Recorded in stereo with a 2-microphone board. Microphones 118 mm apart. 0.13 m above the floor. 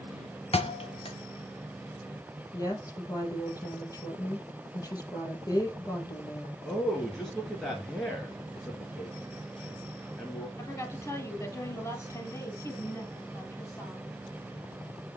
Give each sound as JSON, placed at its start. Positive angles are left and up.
{"t": 0.5, "sound": "a thud", "side_deg": 55, "distance_m": 1.4}
{"t": 2.5, "sound": "a woman speaking", "side_deg": 30, "distance_m": 4.5}
{"t": 6.6, "sound": "a man speaking", "side_deg": 5, "distance_m": 2.5}
{"t": 10.6, "sound": "a woman speaking", "side_deg": 20, "distance_m": 4.0}